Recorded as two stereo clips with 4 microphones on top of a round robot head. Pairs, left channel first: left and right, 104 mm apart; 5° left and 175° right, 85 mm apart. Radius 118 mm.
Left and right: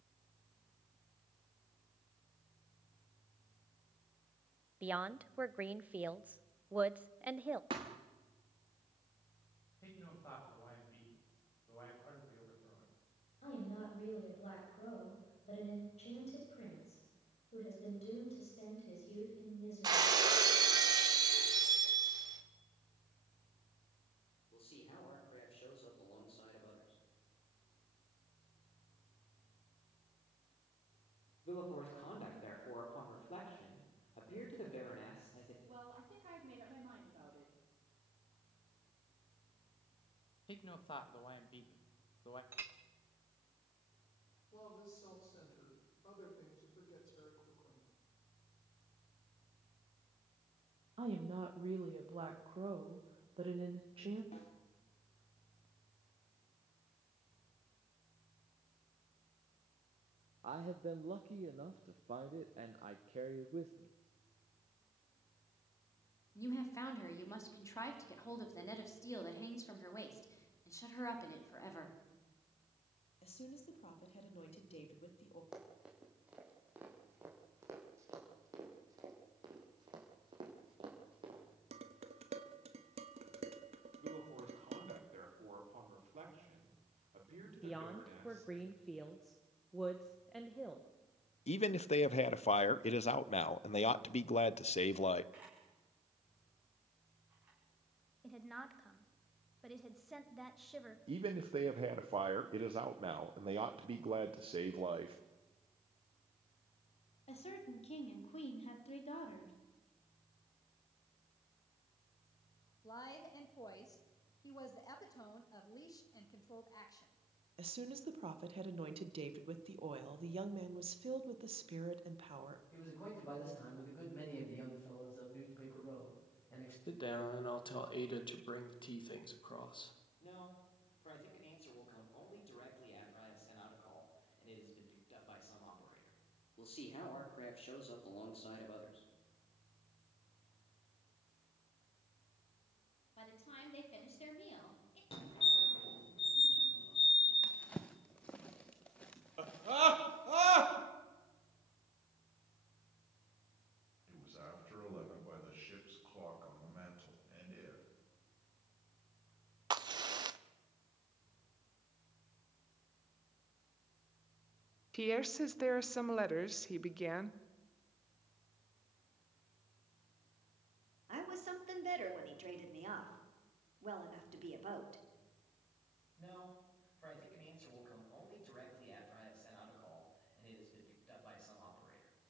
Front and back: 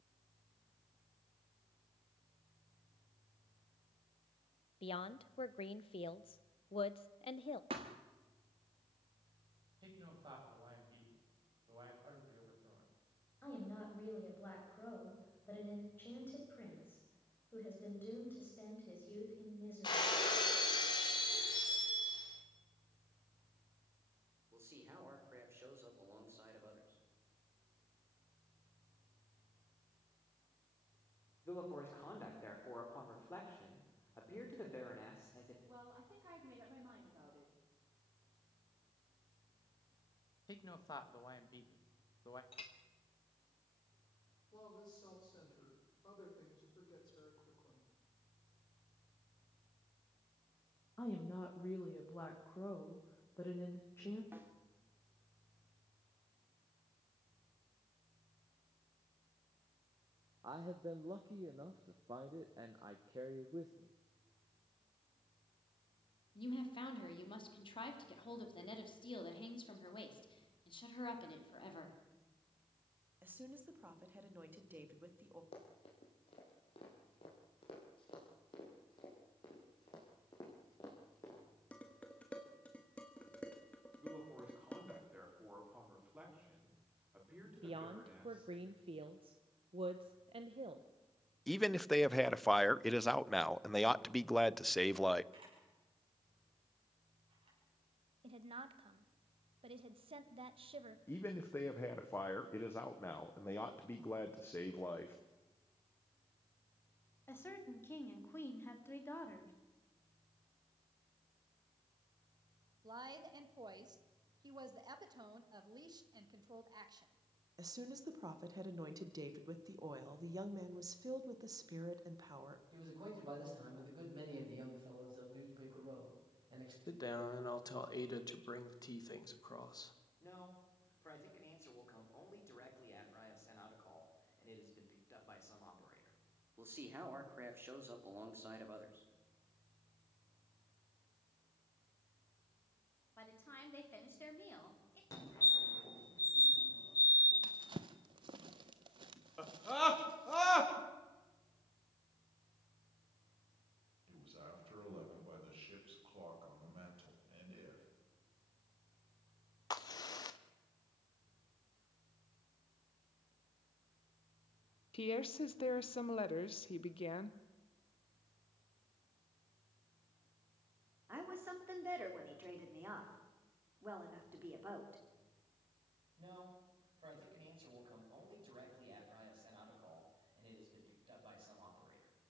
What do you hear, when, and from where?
4.8 s a woman speaking: 15° right, 0.7 m
7.7 s a thud: 140° right, 1.2 m
9.8 s a man speaking: 155° left, 10 m
13.4 s a woman speaking: 75° left, 6.5 m
19.8 s breaking glass: 40° right, 1.9 m
24.5 s a man speaking: 125° left, 5.5 m
31.4 s a man speaking: 70° left, 3.5 m
35.7 s a woman speaking: 120° right, 5 m
40.5 s a man speaking: 50° left, 1.8 m
42.5 s a clink: 30° right, 0.7 m
44.5 s a woman speaking: 50° left, 6.5 m
51.0 s a woman speaking: 60° right, 2.0 m
54.3 s a snare drum: 120° left, 2.5 m
60.4 s a man speaking: 115° right, 0.8 m
66.3 s a woman speaking: 30° left, 3.5 m
73.2 s a woman speaking: 120° left, 3 m
75.5 s running footsteps: 5° right, 3.5 m; by 81.4 s 55° right, 4.5 m
81.7 s dishes clattering: 70° right, 1.4 m
84.0 s a man speaking: 95° right, 4.5 m
87.6 s a woman speaking: straight behind, 1.1 m
91.5 s a man speaking: 95° left, 0.7 m
95.3 s a camera shutter: 165° right, 8 m
98.2 s a woman speaking: straight behind, 1.5 m
101.1 s a man speaking: 55° right, 1.2 m
107.3 s a woman speaking: 70° left, 3.5 m
112.8 s a woman speaking: 150° left, 2 m
117.6 s a woman speaking: 125° right, 1.7 m
122.7 s a man speaking: 160° left, 9 m
126.9 s a man speaking: 50° left, 2.5 m
130.2 s a man speaking: 65° left, 6 m
136.6 s a man speaking: 125° left, 3.5 m
143.2 s a woman speaking: 70° left, 4.5 m
145.1 s a fire alarm: 60° left, 8.5 m
147.4 s a drawer: 170° left, 0.6 m
149.4 s a scream: 80° right, 3 m
154.1 s a man speaking: 165° right, 6 m
159.7 s a crack: 40° right, 0.7 m
164.9 s a woman speaking: straight ahead, 1.0 m
171.1 s a woman speaking: 100° right, 3.5 m
176.2 s a man speaking: 170° left, 9.5 m